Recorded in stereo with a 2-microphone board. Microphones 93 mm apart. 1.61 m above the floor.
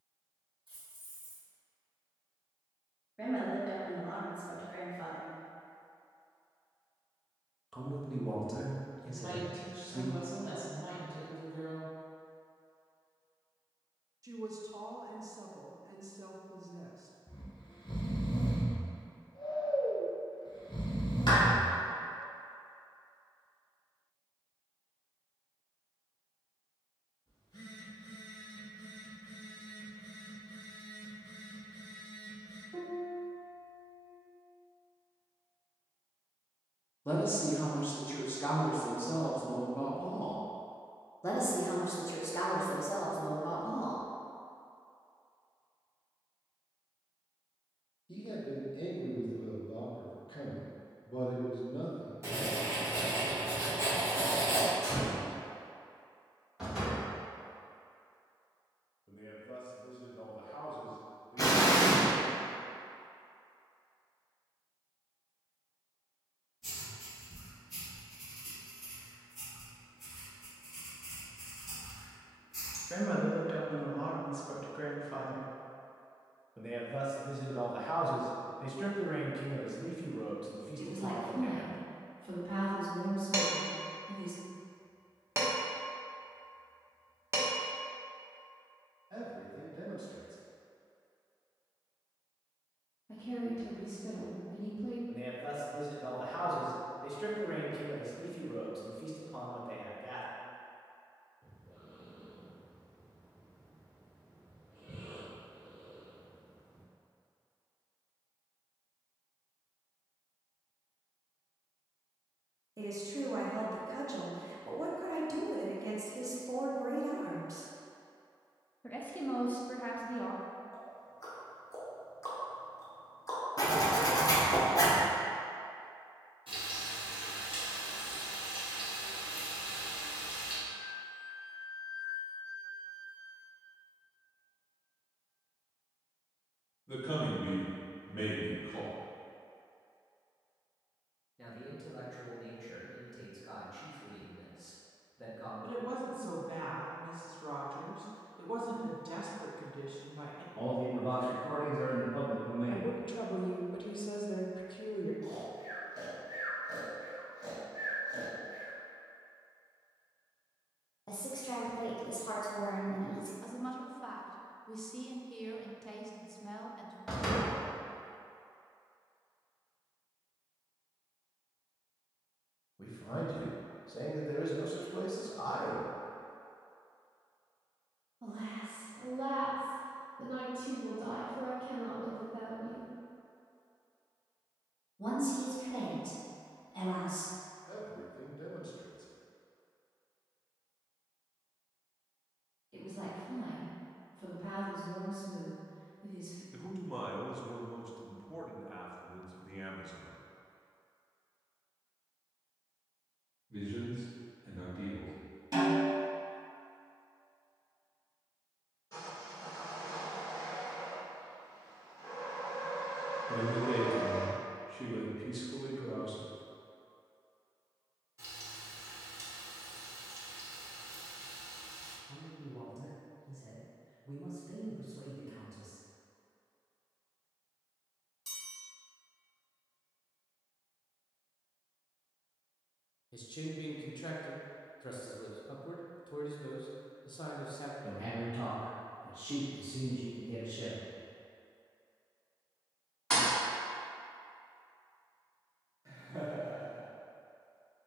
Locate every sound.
0.7 s keys jangling: 65° right (ahead or behind), 1.7 m
3.2 s a woman speaking: 15° right (ahead or behind), 1.6 m
7.7 s a man speaking: centre (ahead or behind), 1.0 m
9.0 s a woman speaking: 20° right (ahead or behind), 1.5 m
14.2 s a woman speaking: 40° right (ahead or behind), 0.6 m
17.3 s snoring: 60° left (ahead or behind), 0.5 m
21.3 s a clap: 55° left (ahead or behind), 1.5 m
27.3 s a phone buzzing: 45° left (ahead or behind), 1.9 m
32.7 s a piano: 40° right (ahead or behind), 0.9 m
37.0 s a woman speaking: 25° left (ahead or behind), 0.8 m
41.2 s a woman speaking: 30° left (ahead or behind), 0.8 m
48.1 s a man speaking: 70° left (ahead or behind), 0.8 m
52.2 s writing: 35° right (ahead or behind), 1.4 m
54.8 s a gunshot: 30° left (ahead or behind), 1.7 m
56.6 s a door slam: 10° right (ahead or behind), 1.8 m
59.1 s a man speaking: 75° left (ahead or behind), 0.9 m
61.4 s an explosion: 40° left (ahead or behind), 0.6 m
66.6 s writing: centre (ahead or behind), 1.6 m
72.9 s a woman speaking: 5° left (ahead or behind), 0.9 m
76.6 s a man speaking: 5° right (ahead or behind), 0.9 m
80.8 s a woman speaking: 80° right, 1.4 m
83.3 s dishes clattering: 30° right (ahead or behind), 0.9 m
89.1 s a man speaking: 55° right (ahead or behind), 1.3 m
93.1 s a woman speaking: 30° left (ahead or behind), 0.6 m
95.1 s a man speaking: 5° right (ahead or behind), 1.3 m
101.4 s breathing: 15° right (ahead or behind), 1.2 m
112.8 s a woman speaking: 40° right (ahead or behind), 0.7 m
118.8 s a woman speaking: 20° left (ahead or behind), 0.6 m
120.7 s ticking: 35° left (ahead or behind), 0.8 m
123.6 s a zipper: 40° left (ahead or behind), 0.7 m
126.5 s frying: 80° right, 1.0 m
130.7 s a flute: 30° right (ahead or behind), 1.2 m
136.9 s a man speaking: 30° left (ahead or behind), 1.4 m
141.4 s a man speaking: 5° left (ahead or behind), 1.0 m
145.6 s a woman speaking: 85° right, 0.8 m
150.5 s a man speaking: 55° right (ahead or behind), 1.6 m
152.7 s a woman speaking: 70° left (ahead or behind), 0.5 m
155.2 s snoring: 45° right (ahead or behind), 1.0 m
161.1 s a woman speaking: 55° left (ahead or behind), 0.6 m
163.4 s a woman speaking: 5° left (ahead or behind), 0.5 m
167.1 s a door slam: 5° left (ahead or behind), 1.0 m
172.8 s a man speaking: 50° left (ahead or behind), 0.8 m
178.2 s a woman speaking: 75° right (ahead or behind), 0.7 m
185.0 s a woman speaking: 60° left (ahead or behind), 1.6 m
187.7 s a man speaking: 55° left (ahead or behind), 0.8 m
192.7 s a woman speaking: 55° right (ahead or behind), 1.8 m
196.5 s a man speaking: 5° right (ahead or behind), 0.6 m
203.5 s a man speaking: 85° right, 1.2 m
205.5 s a snare drum: 50° right (ahead or behind), 1.9 m
208.9 s sawing: 35° left (ahead or behind), 1.8 m
213.3 s a man speaking: centre (ahead or behind), 1.0 m
218.2 s frying: 30° right (ahead or behind), 0.7 m
222.1 s a man speaking: 35° right (ahead or behind), 0.8 m
228.3 s a chime: 5° left (ahead or behind), 1.7 m
233.1 s a man speaking: 60° left (ahead or behind), 0.6 m
237.8 s a man speaking: 65° right (ahead or behind), 1.2 m
243.1 s a thud: 10° left (ahead or behind), 0.9 m
245.8 s laughter: 40° right (ahead or behind), 1.6 m